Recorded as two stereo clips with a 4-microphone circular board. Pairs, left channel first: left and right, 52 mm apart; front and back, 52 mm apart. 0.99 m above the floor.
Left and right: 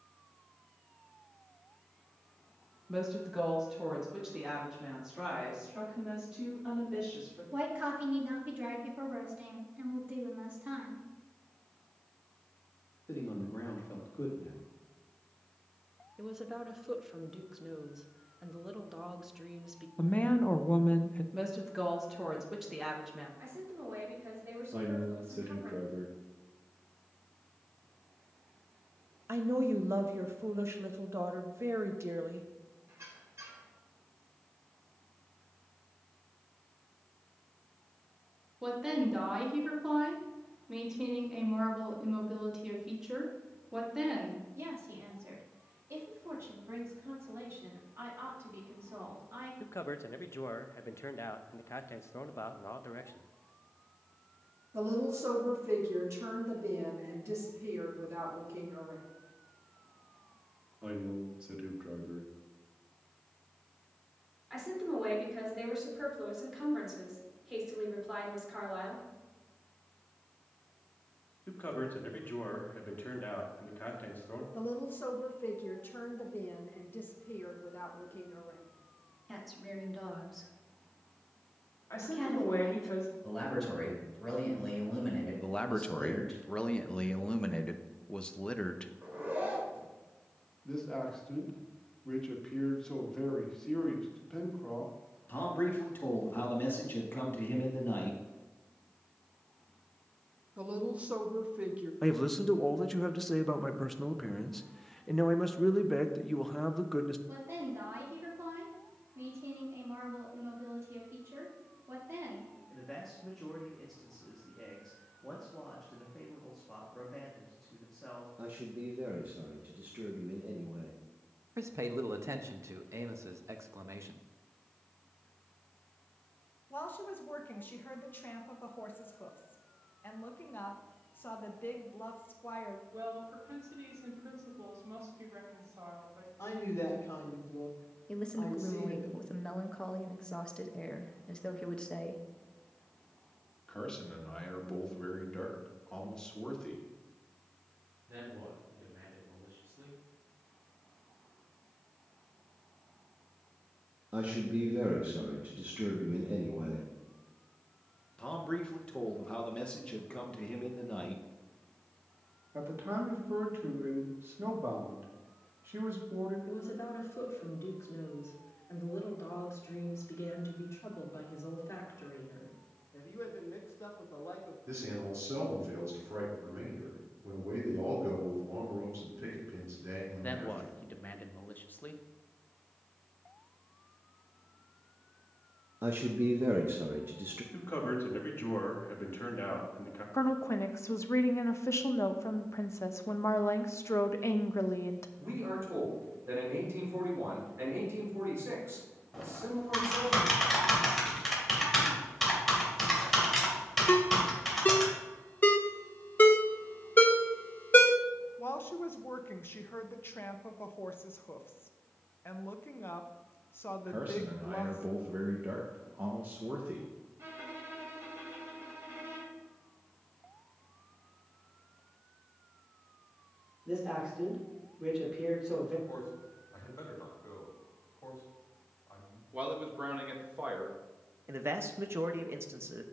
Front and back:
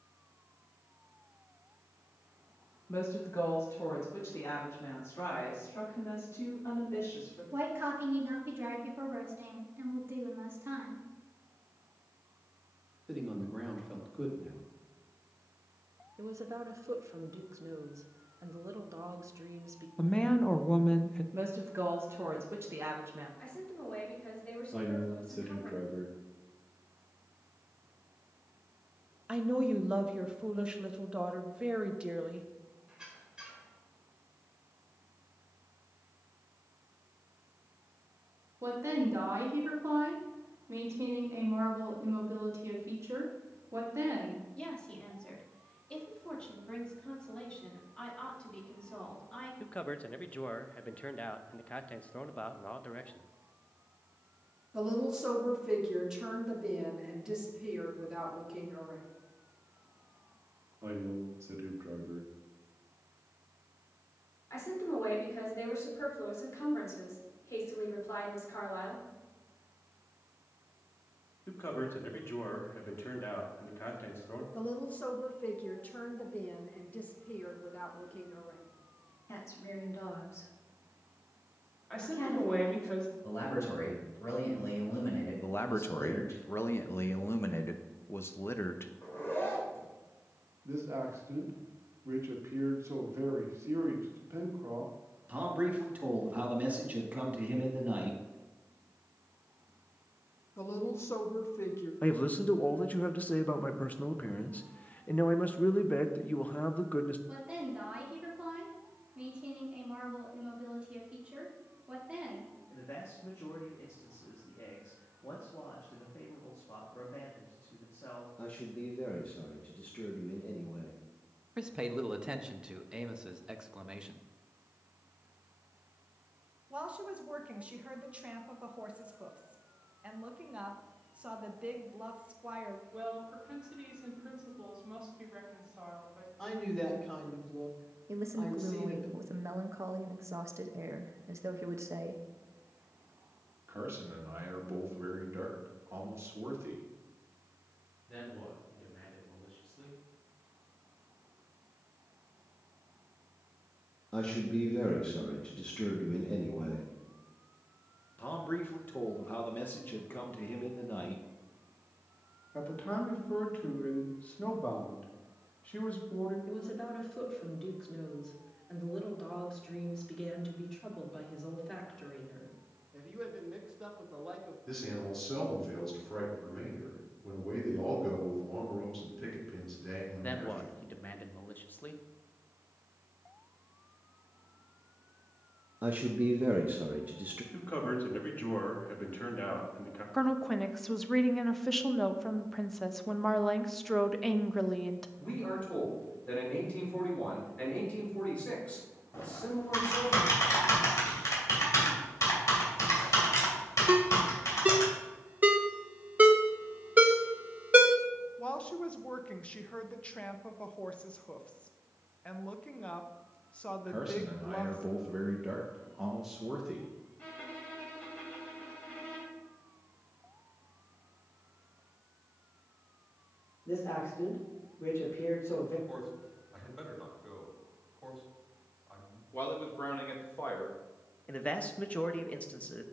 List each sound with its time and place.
2.9 s a woman speaking: 10° right, 1.0 m; by 7.4 s 15° right, 3 m
7.5 s a woman speaking: 140° right, 2.0 m
13.1 s a man speaking: 95° left, 1.7 m
16.2 s a woman speaking: 175° right, 0.8 m
20.0 s a woman speaking: 60° left, 0.6 m
21.3 s a woman speaking: 170° right, 1.0 m
23.4 s a woman speaking: 65° right, 3 m
24.7 s a man speaking: 85° right, 1.0 m
29.3 s a woman speaking: 110° right, 0.8 m
32.9 s a squeak: 105° right, 1.7 m
38.6 s a woman speaking: 170° right, 1.7 m
44.5 s a woman speaking: 70° right, 2 m
49.6 s a man speaking: 65° left, 0.5 m
54.7 s a woman speaking: 100° right, 2 m
60.8 s a man speaking: 160° right, 1.6 m
64.5 s a woman speaking: 5° right, 3 m
71.5 s a man speaking: 35° left, 1.6 m
74.5 s a woman speaking: 50° left, 1.2 m
79.3 s a woman speaking: straight ahead, 2 m
81.9 s a woman speaking: 75° left, 1.5 m
83.2 s a man speaking: 5° left, 3.5 m
85.4 s a man speaking: 20° left, 0.6 m
89.0 s a zipper: 40° right, 2 m
90.7 s a man speaking: 165° left, 1.4 m
95.3 s a man speaking: 125° left, 1.8 m
100.6 s a woman speaking: 25° right, 1.0 m
102.0 s a man speaking: 5° left, 0.5 m
107.3 s a woman speaking: 115° right, 2.5 m
112.7 s a man speaking: 5° left, 1.4 m
118.4 s a man speaking: 50° right, 0.9 m
121.6 s a man speaking: 105° right, 0.7 m
126.7 s a woman speaking: 120° left, 1.0 m
132.9 s a woman speaking: 105° right, 2.5 m
136.4 s a woman speaking: 75° left, 2.5 m
138.1 s a woman speaking: 160° left, 0.7 m
143.7 s a man speaking: 160° left, 1.5 m
148.1 s a man speaking: 75° right, 3 m
154.1 s a man speaking: 55° right, 1.1 m
158.2 s a man speaking: 30° left, 0.8 m
162.5 s a man speaking: 60° right, 1.7 m
166.5 s a woman speaking: 80° left, 2.5 m
172.9 s a man speaking: 110° left, 1.5 m
174.7 s a man speaking: 80° right, 3 m
180.2 s a man speaking: 45° left, 0.8 m
185.8 s a man speaking: 125° right, 0.6 m
187.5 s a man speaking: 50° left, 1.6 m
190.1 s a woman speaking: 85° left, 0.7 m
195.2 s a man speaking: 60° right, 4 m
199.1 s typing on a keyboard: 5° left, 2.5 m
203.9 s a ringtone: 130° left, 0.7 m
208.4 s a woman speaking: 60° left, 0.7 m
213.9 s a man speaking: 100° right, 0.9 m
217.2 s a violin: 60° right, 3 m
223.7 s a man speaking: 15° right, 3.5 m
225.9 s a man speaking: 95° left, 2.5 m
229.3 s a man speaking: 35° right, 1.3 m
231.3 s a man speaking: 60° right, 0.8 m